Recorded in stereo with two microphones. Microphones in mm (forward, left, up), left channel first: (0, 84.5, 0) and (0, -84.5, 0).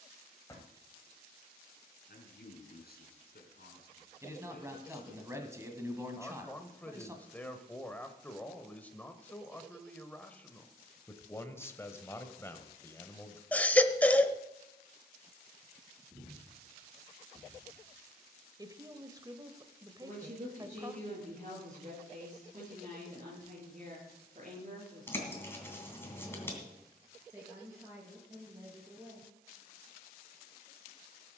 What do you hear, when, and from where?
0.5 s a drawer: 15° left (ahead or behind), 4 m
2.1 s a man speaking: 70° left (ahead or behind), 3.5 m
4.2 s a man speaking: 15° right (ahead or behind), 2.0 m
6.2 s a man speaking: 10° left (ahead or behind), 0.9 m
11.1 s a man speaking: 15° left (ahead or behind), 1.3 m
13.5 s a baby crying: 10° left (ahead or behind), 0.7 m
16.1 s breathing: 30° right (ahead or behind), 4 m
18.6 s a woman speaking: 20° right (ahead or behind), 0.9 m
20.0 s a woman speaking: 50° right (ahead or behind), 6 m
25.1 s a bird: 15° left (ahead or behind), 2.5 m
27.3 s a woman speaking: 15° right (ahead or behind), 6 m